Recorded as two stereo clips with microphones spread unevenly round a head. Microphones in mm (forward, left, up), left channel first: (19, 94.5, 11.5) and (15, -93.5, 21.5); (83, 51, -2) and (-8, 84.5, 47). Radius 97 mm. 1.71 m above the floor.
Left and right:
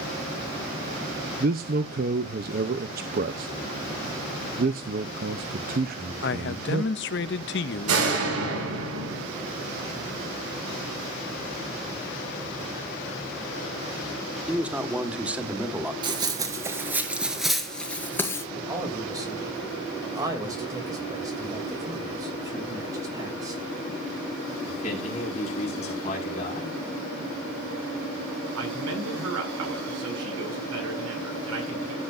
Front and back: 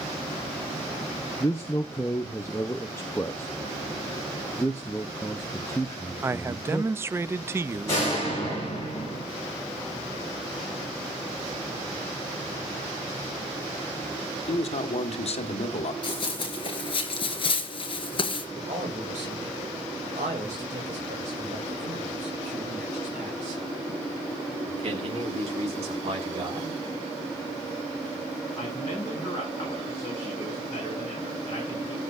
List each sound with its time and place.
1.4 s a man speaking: 115° right, 0.7 m
6.2 s a man speaking: 120° left, 0.5 m
7.9 s a door slam: 95° right, 7.5 m
14.5 s a man speaking: 10° right, 1.7 m
16.0 s running footsteps: 90° right, 1.8 m; by 18.4 s 20° left, 1.8 m
18.6 s a man speaking: 165° right, 3 m
24.7 s a man speaking: 150° left, 5.5 m
28.6 s a man speaking: 90° right, 6.5 m